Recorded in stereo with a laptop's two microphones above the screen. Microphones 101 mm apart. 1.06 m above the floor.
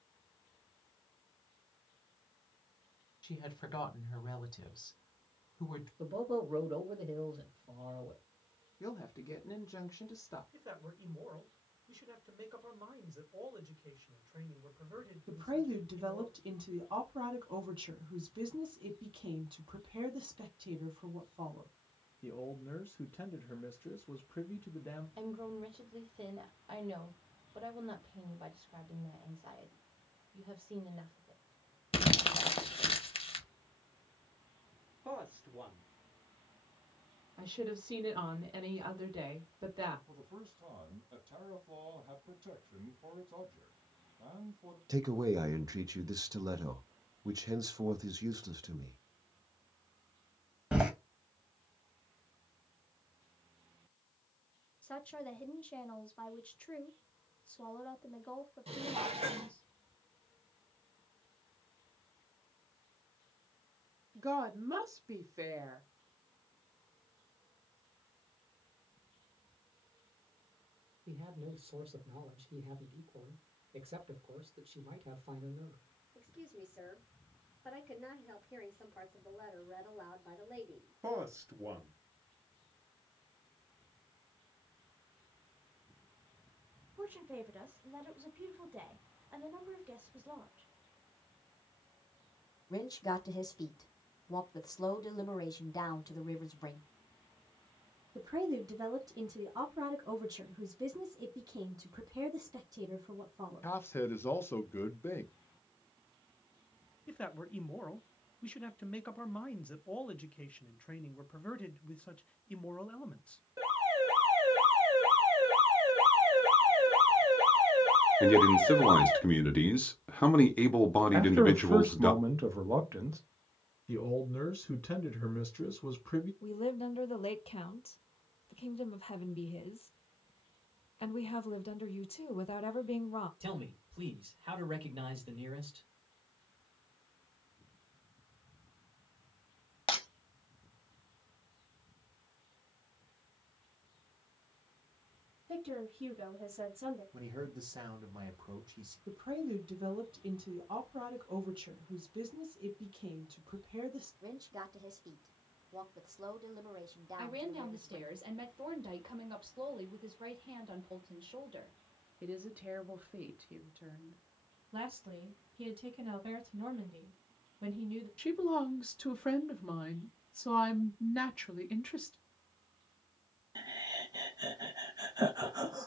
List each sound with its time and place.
3.2 s a woman speaking: 45° left (ahead or behind), 1.0 m
6.0 s a man speaking: 50° right (ahead or behind), 1.4 m
8.8 s a woman speaking: 35° left (ahead or behind), 0.8 m
10.5 s a man speaking: 40° right (ahead or behind), 1.5 m
15.3 s a woman speaking: 50° right (ahead or behind), 1.3 m
22.2 s a man speaking: 20° left (ahead or behind), 0.6 m
25.2 s a woman speaking: 65° right (ahead or behind), 1.3 m
31.9 s crumpling: 70° left (ahead or behind), 0.5 m
35.0 s a man speaking: 15° right (ahead or behind), 0.8 m
37.4 s a woman speaking: 50° right (ahead or behind), 1.4 m
40.1 s a man speaking: 55° right (ahead or behind), 1.2 m
44.9 s a man speaking: 40° right (ahead or behind), 0.5 m
50.7 s a door slam: 15° right (ahead or behind), 1.2 m
54.8 s a woman speaking: 10° left (ahead or behind), 0.7 m
58.7 s dishes clattering: 80° right, 0.6 m
64.2 s a woman speaking: 35° right (ahead or behind), 0.6 m
71.1 s a man speaking: 70° right (ahead or behind), 1.3 m
76.2 s a woman speaking: 5° right (ahead or behind), 0.6 m
81.0 s a man speaking: 30° right (ahead or behind), 0.8 m
87.0 s a woman speaking: 15° right (ahead or behind), 1.2 m
92.7 s a woman speaking: 40° left (ahead or behind), 0.7 m
98.2 s a woman speaking: 40° right (ahead or behind), 0.8 m
103.6 s a man speaking: 25° left (ahead or behind), 0.6 m
107.1 s a man speaking: 10° left (ahead or behind), 0.6 m
113.6 s an alarm: 40° right (ahead or behind), 1.0 m
118.2 s a man speaking: 15° left (ahead or behind), 0.5 m
121.1 s a man speaking: 30° right (ahead or behind), 0.9 m
123.9 s a man speaking: 20° left (ahead or behind), 1.0 m
126.4 s a woman speaking: 70° left (ahead or behind), 0.5 m
133.4 s a man speaking: 65° right (ahead or behind), 1.4 m
139.9 s breaking glass: 60° left (ahead or behind), 0.8 m
145.5 s a woman speaking: 80° right, 1.4 m
147.1 s a man speaking: 45° right (ahead or behind), 1.0 m
149.1 s a woman speaking: 55° right (ahead or behind), 1.2 m
154.2 s a woman speaking: 40° right (ahead or behind), 0.6 m
157.2 s a woman speaking: 50° right (ahead or behind), 1.1 m
162.2 s a woman speaking: 15° right (ahead or behind), 0.8 m
164.7 s a woman speaking: 65° right (ahead or behind), 1.0 m
168.2 s a woman speaking: 10° left (ahead or behind), 0.7 m
173.6 s laughter: 40° right (ahead or behind), 0.6 m